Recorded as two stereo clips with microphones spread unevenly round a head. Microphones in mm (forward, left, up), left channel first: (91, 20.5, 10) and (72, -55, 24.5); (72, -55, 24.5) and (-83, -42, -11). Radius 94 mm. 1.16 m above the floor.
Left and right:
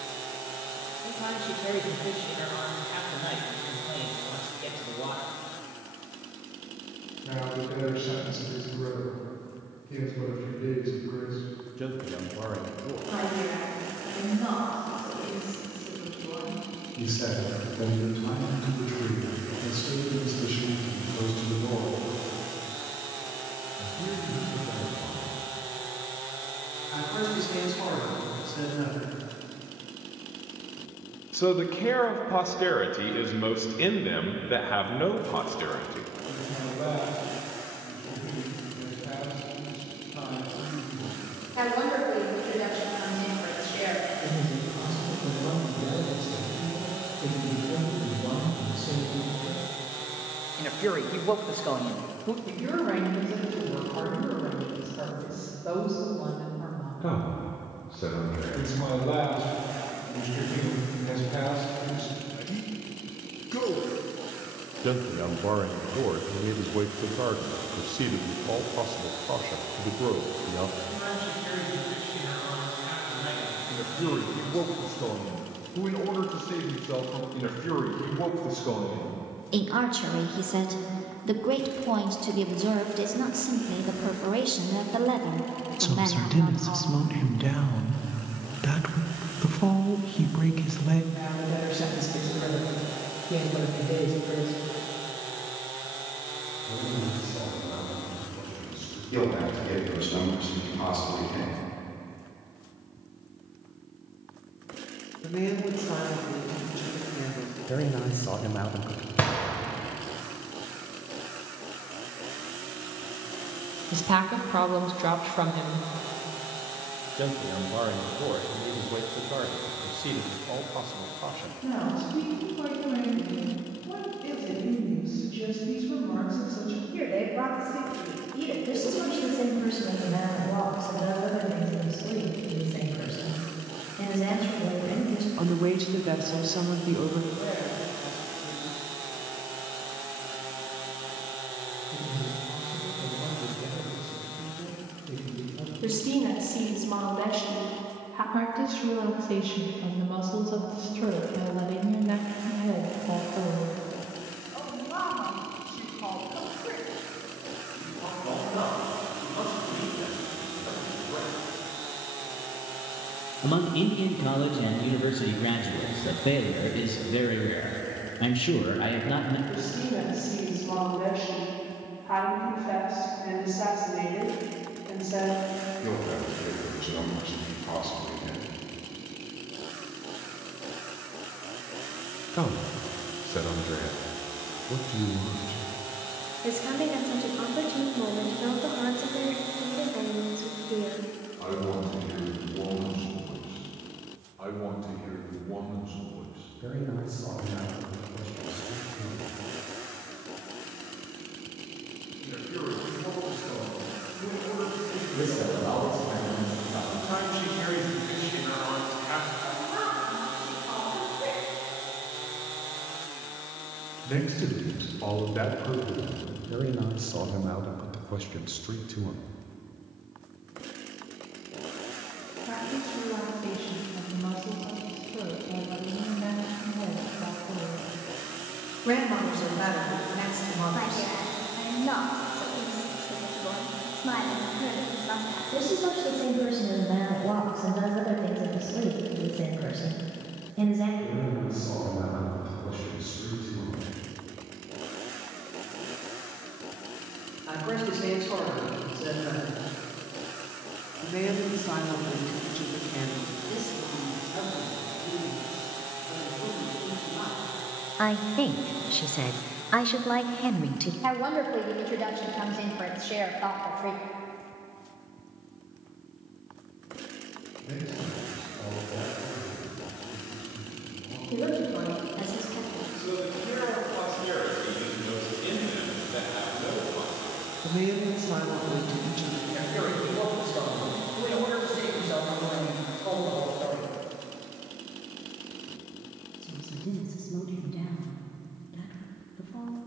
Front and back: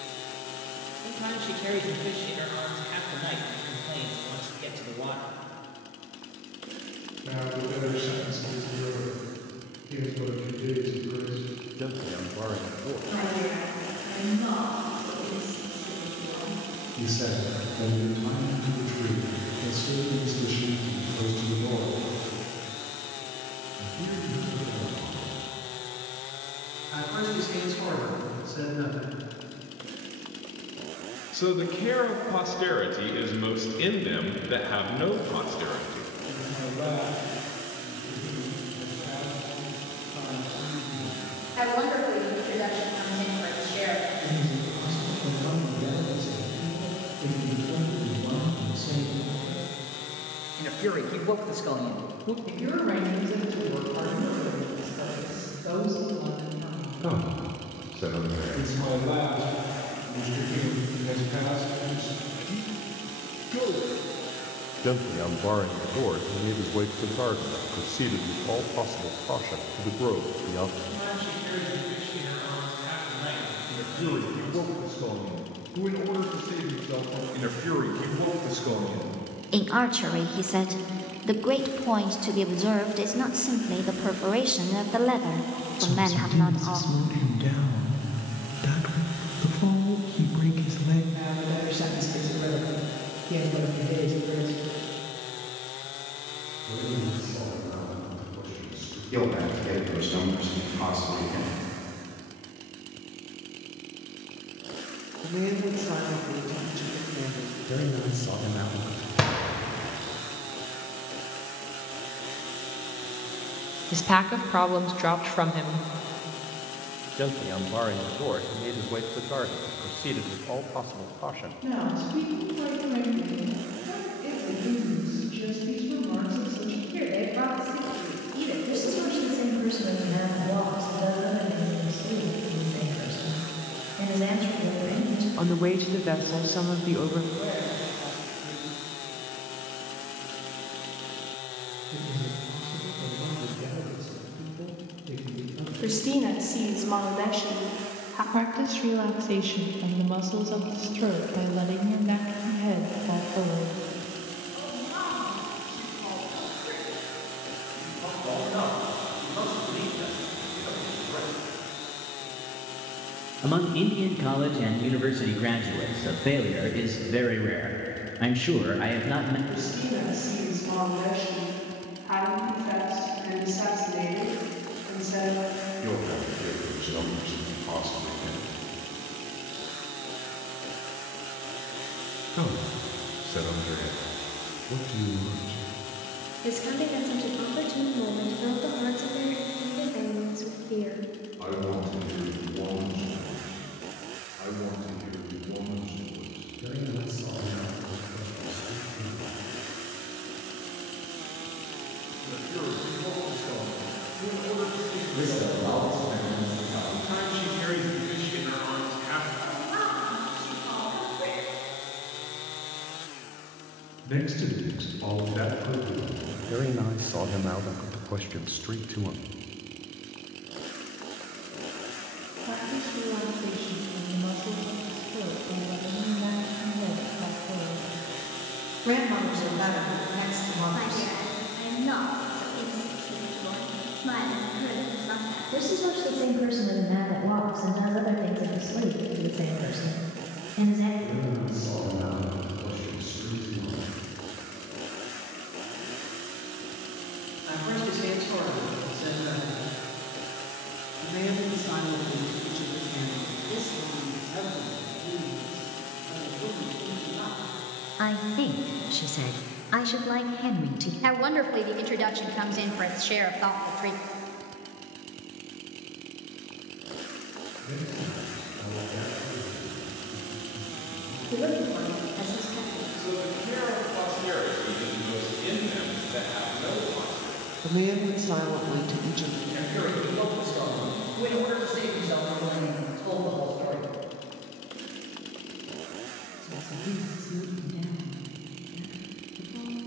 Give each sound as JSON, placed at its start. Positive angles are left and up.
{"t": 1.0, "sound": "a man speaking", "azimuth_deg": 120, "distance_m": 0.9}
{"t": 7.2, "sound": "a man speaking", "azimuth_deg": 125, "distance_m": 3.5}
{"t": 11.8, "sound": "a man speaking", "azimuth_deg": 160, "distance_m": 0.5}
{"t": 13.1, "sound": "a woman speaking", "azimuth_deg": -175, "distance_m": 3.0}
{"t": 17.0, "sound": "a man speaking", "azimuth_deg": 105, "distance_m": 2.0}
{"t": 23.8, "sound": "a man speaking", "azimuth_deg": 150, "distance_m": 1.8}
{"t": 26.9, "sound": "a man speaking", "azimuth_deg": 50, "distance_m": 3.0}
{"t": 31.3, "sound": "a man speaking", "azimuth_deg": 15, "distance_m": 0.7}
{"t": 36.3, "sound": "a man speaking", "azimuth_deg": 80, "distance_m": 1.7}
{"t": 41.5, "sound": "a woman speaking", "azimuth_deg": 85, "distance_m": 3.5}
{"t": 44.2, "sound": "a man speaking", "azimuth_deg": 125, "distance_m": 1.9}
{"t": 50.6, "sound": "a man speaking", "azimuth_deg": 0, "distance_m": 0.8}
{"t": 52.5, "sound": "a woman speaking", "azimuth_deg": 150, "distance_m": 2.5}
{"t": 57.0, "sound": "a man speaking", "azimuth_deg": 95, "distance_m": 0.8}
{"t": 58.5, "sound": "a man speaking", "azimuth_deg": 105, "distance_m": 2.0}
{"t": 62.4, "sound": "a man speaking", "azimuth_deg": 45, "distance_m": 1.1}
{"t": 64.8, "sound": "a man speaking", "azimuth_deg": -80, "distance_m": 0.5}
{"t": 70.8, "sound": "a man speaking", "azimuth_deg": 110, "distance_m": 3.5}
{"t": 73.7, "sound": "a man speaking", "azimuth_deg": 35, "distance_m": 0.7}
{"t": 77.3, "sound": "a man speaking", "azimuth_deg": 140, "distance_m": 0.9}
{"t": 79.5, "sound": "a woman speaking", "azimuth_deg": -110, "distance_m": 0.6}
{"t": 85.8, "sound": "a woman speaking", "azimuth_deg": -10, "distance_m": 0.7}
{"t": 91.1, "sound": "a man speaking", "azimuth_deg": 125, "distance_m": 1.4}
{"t": 96.7, "sound": "a man speaking", "azimuth_deg": 105, "distance_m": 2.5}
{"t": 99.1, "sound": "a man speaking", "azimuth_deg": 75, "distance_m": 2.5}
{"t": 105.2, "sound": "a woman speaking", "azimuth_deg": 120, "distance_m": 0.9}
{"t": 107.7, "sound": "a man speaking", "azimuth_deg": 20, "distance_m": 0.8}
{"t": 109.2, "sound": "a gunshot", "azimuth_deg": 105, "distance_m": 0.7}
{"t": 113.9, "sound": "a woman speaking", "azimuth_deg": -90, "distance_m": 0.6}
{"t": 117.2, "sound": "a man speaking", "azimuth_deg": -85, "distance_m": 0.6}
{"t": 121.6, "sound": "a woman speaking", "azimuth_deg": 125, "distance_m": 2.5}
{"t": 126.9, "sound": "a woman speaking", "azimuth_deg": 175, "distance_m": 1.9}
{"t": 128.7, "sound": "a woman speaking", "azimuth_deg": 130, "distance_m": 1.7}
{"t": 135.4, "sound": "a woman speaking", "azimuth_deg": -90, "distance_m": 0.7}
{"t": 137.3, "sound": "a man speaking", "azimuth_deg": 70, "distance_m": 1.6}
{"t": 141.9, "sound": "a man speaking", "azimuth_deg": 170, "distance_m": 1.0}
{"t": 145.8, "sound": "a woman speaking", "azimuth_deg": -105, "distance_m": 0.9}
{"t": 148.3, "sound": "a woman speaking", "azimuth_deg": -145, "distance_m": 0.9}
{"t": 154.5, "sound": "a woman speaking", "azimuth_deg": 15, "distance_m": 1.6}
{"t": 157.7, "sound": "a man speaking", "azimuth_deg": 80, "distance_m": 3.0}
{"t": 163.4, "sound": "a man speaking", "azimuth_deg": 80, "distance_m": 0.5}
{"t": 169.5, "sound": "a woman speaking", "azimuth_deg": 150, "distance_m": 2.0}
{"t": 175.8, "sound": "a man speaking", "azimuth_deg": 100, "distance_m": 1.5}
{"t": 182.3, "sound": "a man speaking", "azimuth_deg": 20, "distance_m": 0.7}
{"t": 186.4, "sound": "a woman speaking", "azimuth_deg": -35, "distance_m": 1.1}
{"t": 191.4, "sound": "a man speaking", "azimuth_deg": 90, "distance_m": 2.0}
{"t": 194.4, "sound": "a man speaking", "azimuth_deg": 175, "distance_m": 2.5}
{"t": 196.6, "sound": "a man speaking", "azimuth_deg": 180, "distance_m": 2.5}
{"t": 202.2, "sound": "a man speaking", "azimuth_deg": 115, "distance_m": 3.0}
{"t": 205.1, "sound": "a man speaking", "azimuth_deg": 100, "distance_m": 2.0}
{"t": 206.9, "sound": "a man speaking", "azimuth_deg": 30, "distance_m": 1.9}
{"t": 209.4, "sound": "a woman speaking", "azimuth_deg": -170, "distance_m": 2.5}
{"t": 214.1, "sound": "a man speaking", "azimuth_deg": 10, "distance_m": 1.2}
{"t": 216.5, "sound": "a man speaking", "azimuth_deg": -105, "distance_m": 0.5}
{"t": 222.5, "sound": "a woman speaking", "azimuth_deg": 155, "distance_m": 0.7}
{"t": 228.8, "sound": "a woman speaking", "azimuth_deg": 115, "distance_m": 1.7}
{"t": 230.7, "sound": "a woman speaking", "azimuth_deg": 30, "distance_m": 1.3}
{"t": 235.5, "sound": "a woman speaking", "azimuth_deg": 180, "distance_m": 1.0}
{"t": 241.0, "sound": "a man speaking", "azimuth_deg": 130, "distance_m": 3.5}
{"t": 247.5, "sound": "a man speaking", "azimuth_deg": 170, "distance_m": 2.5}
{"t": 251.0, "sound": "a woman speaking", "azimuth_deg": 10, "distance_m": 1.2}
{"t": 253.4, "sound": "a woman speaking", "azimuth_deg": 45, "distance_m": 3.0}
{"t": 258.0, "sound": "a woman speaking", "azimuth_deg": 10, "distance_m": 0.6}
{"t": 261.0, "sound": "a woman speaking", "azimuth_deg": 180, "distance_m": 0.5}
{"t": 267.6, "sound": "a man speaking", "azimuth_deg": 140, "distance_m": 1.8}
{"t": 271.3, "sound": "a woman speaking", "azimuth_deg": 75, "distance_m": 1.7}
{"t": 272.9, "sound": "a man speaking", "azimuth_deg": 90, "distance_m": 1.9}
{"t": 277.6, "sound": "a woman speaking", "azimuth_deg": -135, "distance_m": 0.9}
{"t": 279.5, "sound": "a man speaking", "azimuth_deg": 135, "distance_m": 3.0}
{"t": 286.4, "sound": "a woman speaking", "azimuth_deg": 55, "distance_m": 1.1}